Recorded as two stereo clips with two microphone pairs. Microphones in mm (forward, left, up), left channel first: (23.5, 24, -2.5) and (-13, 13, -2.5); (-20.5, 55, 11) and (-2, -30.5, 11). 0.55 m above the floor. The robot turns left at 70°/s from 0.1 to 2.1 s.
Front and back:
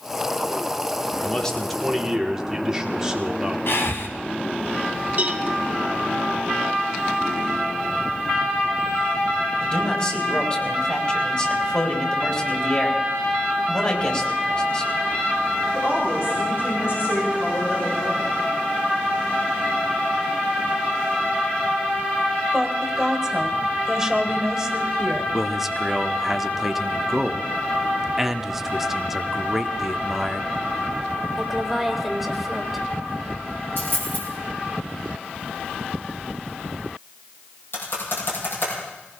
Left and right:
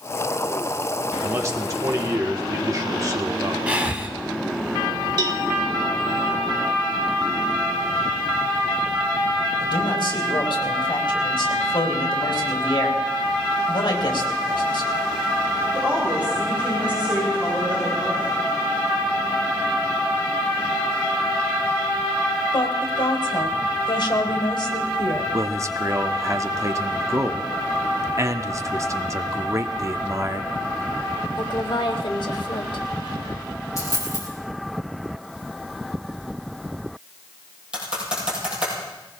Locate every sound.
1.2 s a man speaking: 30° right, 1.4 m; by 3.6 s 95° right, 1.4 m
3.7 s breathing: 5° right, 1.4 m
5.2 s a cowbell: 115° right, 1.2 m
9.6 s a man speaking: 80° left, 3 m
15.7 s a woman speaking: 5° right, 5.5 m
22.5 s a woman speaking: 125° left, 1.8 m
25.3 s a man speaking: 85° right, 0.8 m
31.4 s a woman speaking: 110° left, 1.6 m
33.8 s a dropped coin: 50° left, 4 m
37.7 s typing on a keyboard: straight ahead, 5.5 m